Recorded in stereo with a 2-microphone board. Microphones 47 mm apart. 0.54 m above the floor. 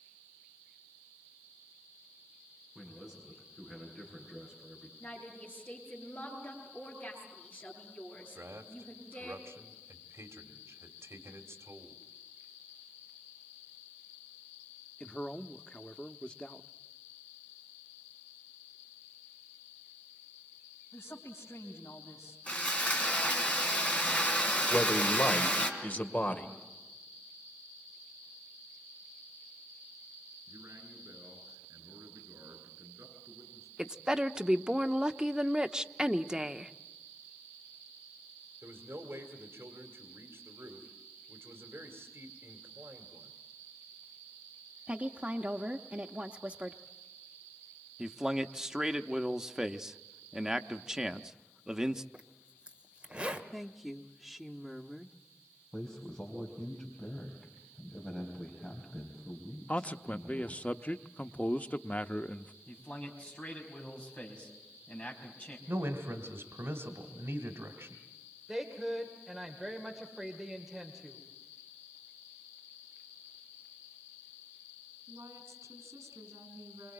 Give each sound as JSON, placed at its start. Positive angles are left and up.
{"t": 2.8, "sound": "a man speaking", "side_deg": 5, "distance_m": 8.0}
{"t": 5.0, "sound": "a woman speaking", "side_deg": 35, "distance_m": 8.0}
{"t": 8.3, "sound": "a man speaking", "side_deg": -65, "distance_m": 2.5}
{"t": 15.0, "sound": "a man speaking", "side_deg": 20, "distance_m": 0.8}
{"t": 20.9, "sound": "a woman speaking", "side_deg": 60, "distance_m": 3.0}
{"t": 22.5, "sound": "sawing", "side_deg": 25, "distance_m": 4.0}
{"t": 24.7, "sound": "a man speaking", "side_deg": 35, "distance_m": 1.9}
{"t": 30.5, "sound": "a man speaking", "side_deg": -75, "distance_m": 8.0}
{"t": 33.8, "sound": "a woman speaking", "side_deg": -15, "distance_m": 0.8}
{"t": 38.6, "sound": "a man speaking", "side_deg": -65, "distance_m": 2.5}
{"t": 44.9, "sound": "a woman speaking", "side_deg": -30, "distance_m": 0.8}
{"t": 48.0, "sound": "a man speaking", "side_deg": -10, "distance_m": 0.7}
{"t": 52.1, "sound": "a zipper", "side_deg": -20, "distance_m": 1.6}
{"t": 53.5, "sound": "a woman speaking", "side_deg": 5, "distance_m": 0.9}
{"t": 55.7, "sound": "a man speaking", "side_deg": 15, "distance_m": 3.0}
{"t": 59.7, "sound": "a man speaking", "side_deg": 30, "distance_m": 0.7}
{"t": 62.7, "sound": "a man speaking", "side_deg": 30, "distance_m": 5.0}
{"t": 65.7, "sound": "a man speaking", "side_deg": -65, "distance_m": 1.8}
{"t": 68.5, "sound": "a woman speaking", "side_deg": -5, "distance_m": 2.0}
{"t": 75.1, "sound": "a woman speaking", "side_deg": -80, "distance_m": 5.5}